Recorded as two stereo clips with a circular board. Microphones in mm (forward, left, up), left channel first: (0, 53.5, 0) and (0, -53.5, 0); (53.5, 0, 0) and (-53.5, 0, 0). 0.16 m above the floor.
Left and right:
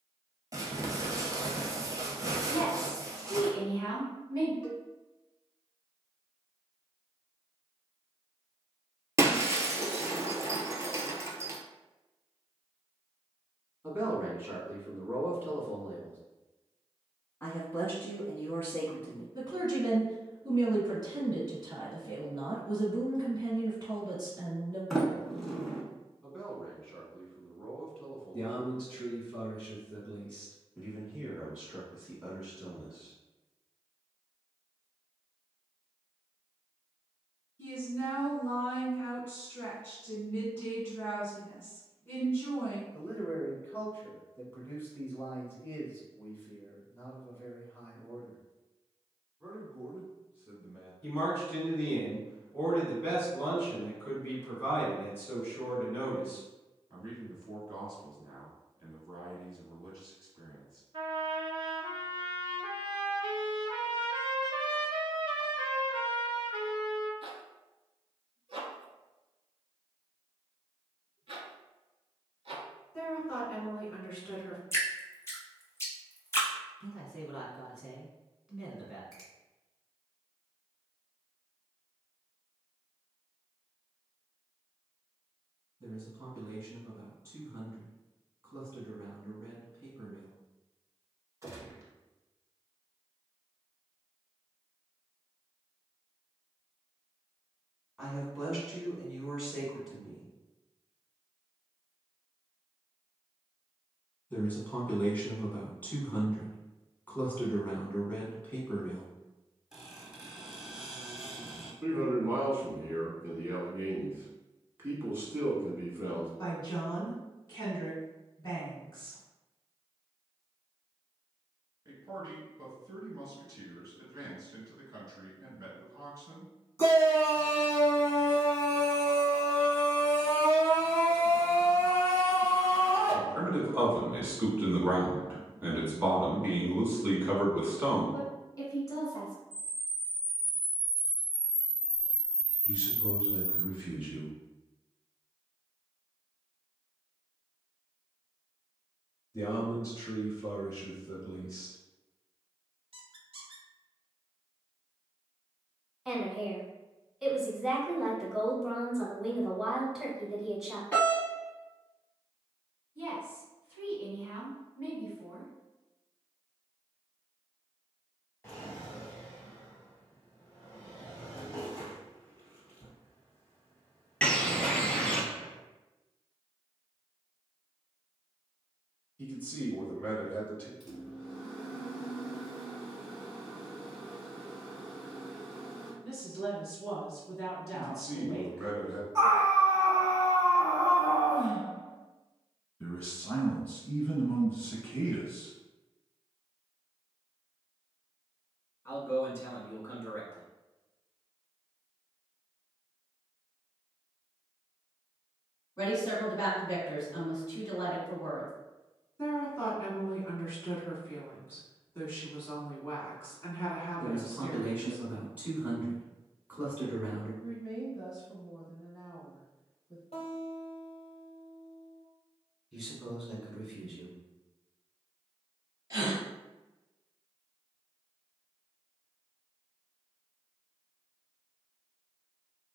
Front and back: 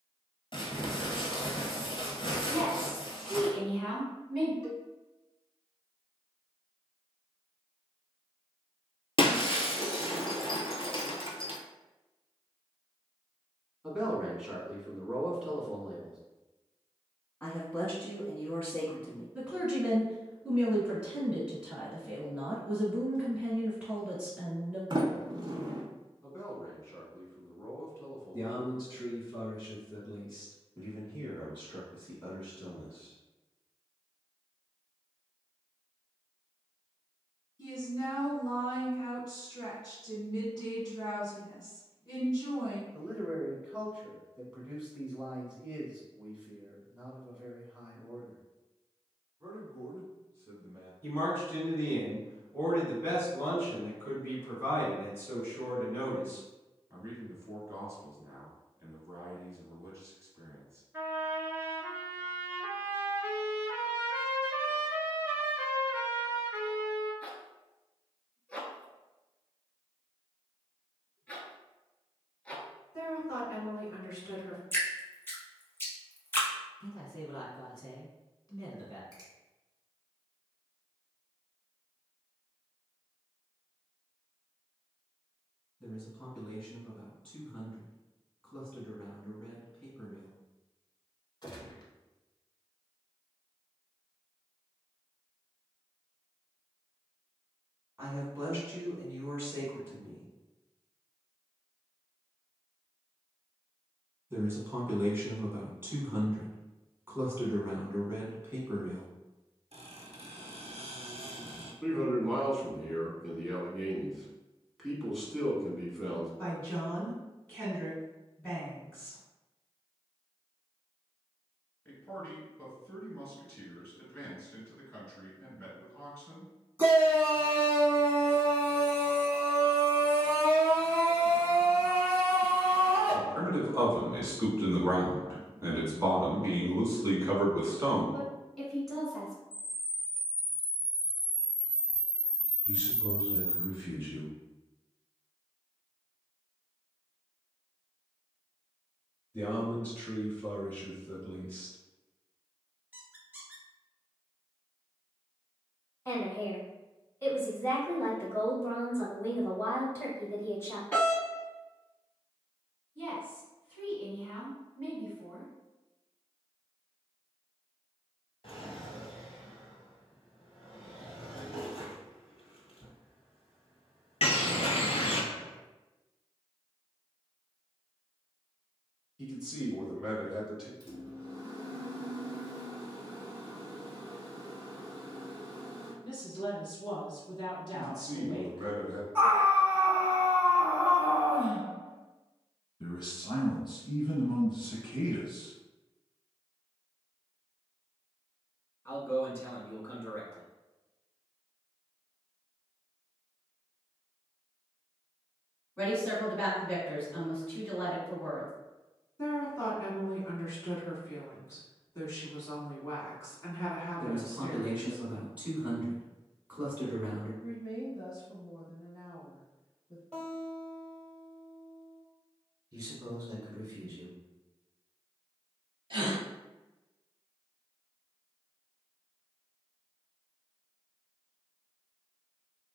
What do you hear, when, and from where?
0.5 s crumpling: 35° right, 0.9 m
2.5 s a woman speaking: 100° left, 1.8 m
4.6 s a cowbell: 35° left, 1.9 m
9.2 s breaking glass: 30° right, 0.6 m
13.8 s a man speaking: 110° right, 1.1 m
17.4 s a woman speaking: 55° left, 1.1 m
19.4 s a woman speaking: 105° right, 1.3 m
24.9 s a sliding door: straight behind, 0.7 m
26.2 s a man speaking: 15° left, 1.1 m
28.3 s a man speaking: 20° left, 2.0 m
30.8 s a man speaking: 10° right, 1.1 m
37.6 s a woman speaking: 30° left, 1.8 m
42.9 s a man speaking: 115° left, 1.0 m
49.4 s a man speaking: 145° right, 1.4 m
51.0 s a man speaking: 40° left, 1.8 m
56.9 s a man speaking: 130° right, 1.3 m
60.9 s a trumpet: 115° right, 0.6 m
67.2 s a zipper: 75° right, 0.6 m
72.9 s a woman speaking: 25° left, 1.9 m
74.7 s dripping: 55° left, 0.8 m
76.8 s a man speaking: 5° right, 1.2 m
79.1 s a finger snap: straight behind, 1.6 m
85.8 s a man speaking: 70° right, 1.9 m
91.4 s a gunshot: 35° right, 0.9 m
98.0 s a woman speaking: 175° right, 1.5 m
104.3 s a man speaking: 140° left, 1.1 m
109.7 s a squeak: 175° right, 1.0 m
111.8 s a man speaking: 90° right, 1.0 m
116.4 s a woman speaking: 70° left, 1.8 m
121.8 s a man speaking: 70° right, 1.6 m
126.8 s a shout: 130° left, 1.5 m
133.1 s a man speaking: 145° right, 1.2 m
138.1 s a woman speaking: 85° left, 1.2 m
139.5 s a camera shutter: 65° right, 1.2 m
142.7 s a man speaking: 150° right, 1.7 m
149.3 s a man speaking: 60° left, 1.7 m
152.9 s a squeak: 110° right, 0.8 m
156.1 s a woman speaking: 5° right, 1.1 m
160.9 s a doorbell: 55° left, 1.5 m
162.9 s a woman speaking: 50° right, 1.7 m
168.4 s a drawer: 25° left, 1.4 m
174.2 s a bird: 10° left, 0.5 m
179.2 s a man speaking: 110° left, 1.2 m
180.8 s a microwave: 175° right, 1.1 m
186.0 s a woman speaking: 15° left, 1.6 m
187.7 s a man speaking: 175° right, 1.2 m
189.2 s a scream: 125° right, 1.4 m
192.8 s a man speaking: 20° left, 1.9 m
198.8 s a man speaking: 50° left, 1.2 m
205.8 s a woman speaking: 65° left, 1.8 m
209.2 s a woman speaking: 40° left, 1.3 m
214.0 s a man speaking: 135° right, 1.5 m
217.4 s a woman speaking: 5° left, 1.8 m
220.1 s a guitar: 85° left, 1.2 m
222.7 s a man speaking: 175° right, 1.2 m
225.9 s a gasp: 145° right, 1.0 m